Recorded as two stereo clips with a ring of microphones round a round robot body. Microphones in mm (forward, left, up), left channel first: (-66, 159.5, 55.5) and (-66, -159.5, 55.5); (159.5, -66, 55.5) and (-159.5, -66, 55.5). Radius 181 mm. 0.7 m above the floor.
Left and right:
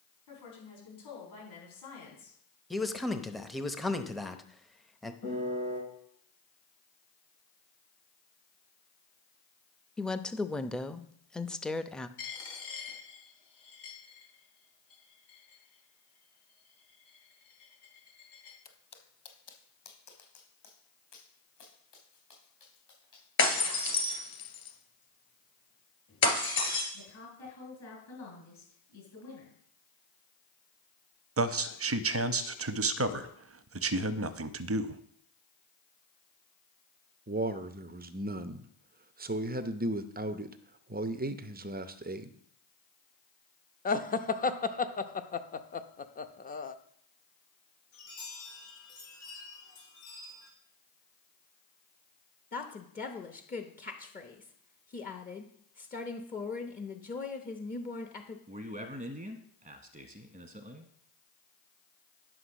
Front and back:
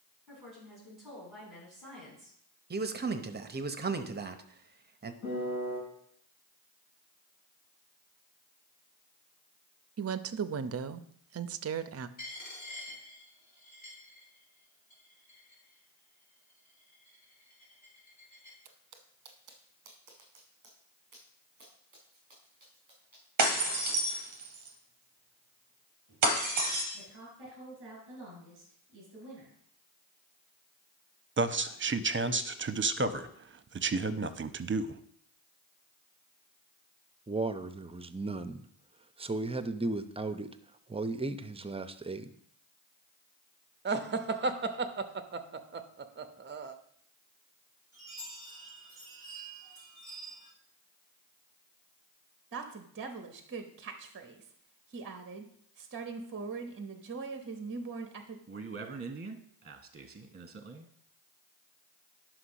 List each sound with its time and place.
0.3 s a woman speaking: 90° left, 5.5 m
2.7 s a man speaking: straight behind, 0.9 m
5.2 s a piano: 55° left, 5 m
10.0 s a woman speaking: 175° left, 0.6 m
12.2 s a dropped coin: 70° left, 3.5 m
18.6 s footsteps: 150° left, 1.2 m; by 23.2 s 115° left, 7 m
23.4 s breaking glass: 135° left, 2.5 m
26.9 s a woman speaking: 120° left, 4.5 m
31.4 s a man speaking: 130° right, 0.7 m
37.3 s a man speaking: 120° right, 0.7 m
43.9 s laughter: 140° left, 0.8 m
47.9 s a chime: 80° left, 6.5 m
52.5 s a woman speaking: 145° left, 1.0 m
58.5 s a man speaking: 145° right, 1.1 m